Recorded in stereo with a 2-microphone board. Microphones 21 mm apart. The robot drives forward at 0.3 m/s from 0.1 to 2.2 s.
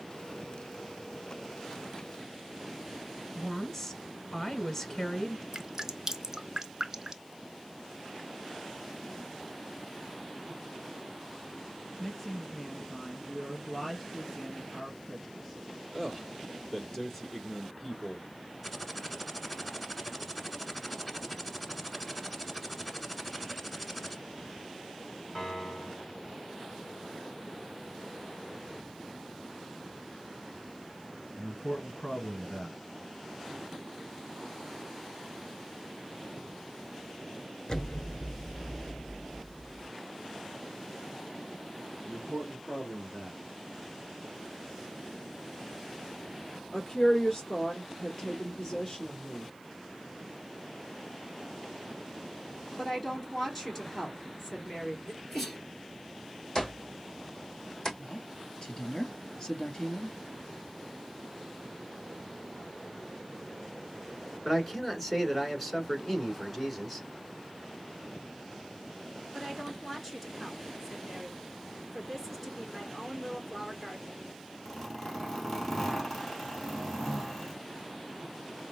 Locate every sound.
3.4 s a woman speaking: 20° left (ahead or behind), 1.2 m
5.5 s dripping: 30° right (ahead or behind), 0.6 m
12.0 s a woman speaking: 10° left (ahead or behind), 1.7 m
15.9 s a man speaking: 15° left (ahead or behind), 1.3 m
18.6 s typing on a keyboard: 5° left (ahead or behind), 1.0 m
25.4 s a piano: 20° left (ahead or behind), 3 m
31.4 s a man speaking: 20° left (ahead or behind), 1.1 m
37.7 s an explosion: 45° left (ahead or behind), 0.8 m
42.0 s a man speaking: 25° left (ahead or behind), 1.9 m
46.7 s a woman speaking: 20° left (ahead or behind), 1.6 m
52.8 s a woman speaking: 5° left (ahead or behind), 3 m
55.1 s a sneeze: 15° left (ahead or behind), 2 m
56.5 s an alarm clock: 25° left (ahead or behind), 3 m
58.0 s a woman speaking: 40° left (ahead or behind), 2 m
64.5 s a man speaking: 10° left (ahead or behind), 1.2 m
69.3 s a woman speaking: 5° left (ahead or behind), 1.7 m
74.7 s a zipper: 15° left (ahead or behind), 3.5 m